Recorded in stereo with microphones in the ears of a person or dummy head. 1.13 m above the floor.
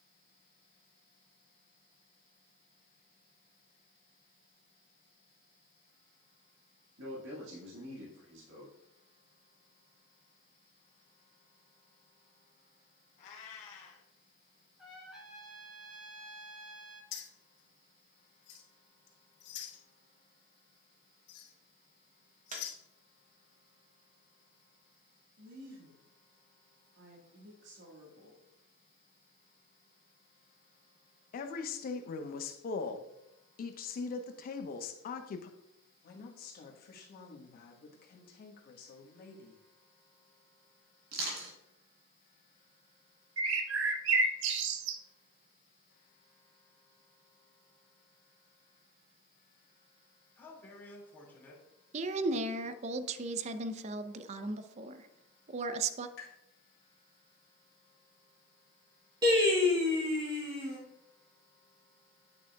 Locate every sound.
7.0 s a man speaking: 80° right, 1.9 m
13.2 s a cat meowing: 35° left (ahead or behind), 2 m
14.8 s a trumpet: 5° right (ahead or behind), 2 m
17.1 s keys jangling: 90° left, 1.9 m
22.5 s a squeak: 35° right (ahead or behind), 0.9 m
25.4 s a woman speaking: 60° right (ahead or behind), 1.7 m
31.3 s a woman speaking: 55° left (ahead or behind), 0.8 m
36.0 s a woman speaking: 60° left (ahead or behind), 1.4 m
41.1 s crushing: 65° right (ahead or behind), 2.5 m
43.4 s a bird: 65° right (ahead or behind), 0.5 m
50.4 s a man speaking: 10° left (ahead or behind), 2.5 m
51.9 s a woman speaking: 45° right (ahead or behind), 0.6 m
56.2 s tapping: 55° left (ahead or behind), 2 m
59.2 s singing: 30° right (ahead or behind), 2.5 m